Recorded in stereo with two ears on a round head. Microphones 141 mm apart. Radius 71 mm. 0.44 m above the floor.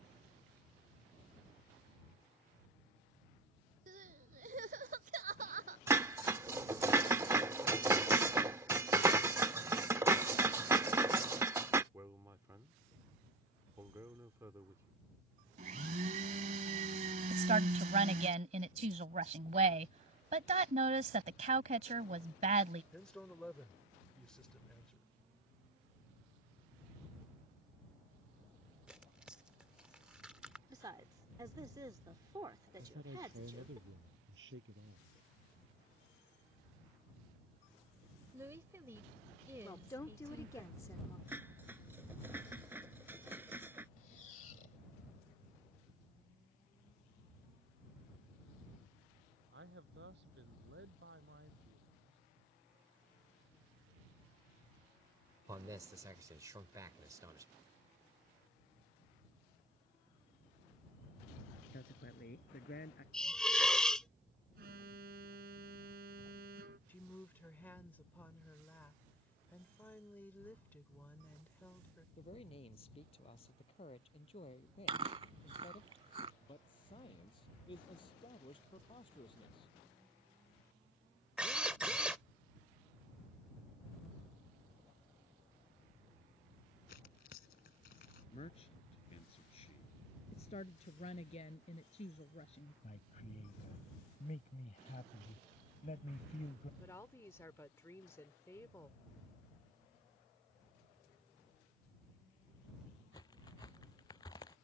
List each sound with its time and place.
3.9 s crying: 50° right (ahead or behind)
5.9 s dishes clattering: 15° right (ahead or behind)
11.9 s a man speaking: 15° right (ahead or behind)
15.6 s a blender: 50° right (ahead or behind)
17.3 s a woman speaking: 45° right (ahead or behind)
22.9 s a man speaking: 5° left (ahead or behind)
28.9 s tearing paper: 5° right (ahead or behind)
30.7 s a woman speaking: 25° right (ahead or behind)
32.8 s a man speaking: 85° right
38.3 s a woman speaking: 15° right (ahead or behind)
39.6 s a woman speaking: 20° left (ahead or behind)
41.3 s dishes clattering: 15° right (ahead or behind)
44.0 s a squeak: 50° left (ahead or behind)
49.5 s a man speaking: 80° right
55.5 s a man speaking: 20° right (ahead or behind)
61.7 s a man speaking: 60° left (ahead or behind)
63.1 s a hiss: 5° left (ahead or behind)
64.6 s an alarm: 65° right (ahead or behind)
66.9 s a woman speaking: 10° left (ahead or behind)
72.2 s a man speaking: 40° left (ahead or behind)
74.9 s chewing: 35° right (ahead or behind)
76.4 s a man speaking: 35° left (ahead or behind)
81.4 s a drill: 5° right (ahead or behind)
86.9 s tearing paper: 65° left (ahead or behind)
88.3 s a man speaking: 40° left (ahead or behind)
90.3 s a woman speaking: 40° left (ahead or behind)
92.8 s a man speaking: 50° left (ahead or behind)
96.8 s a woman speaking: 15° left (ahead or behind)
103.1 s a crack: 25° left (ahead or behind)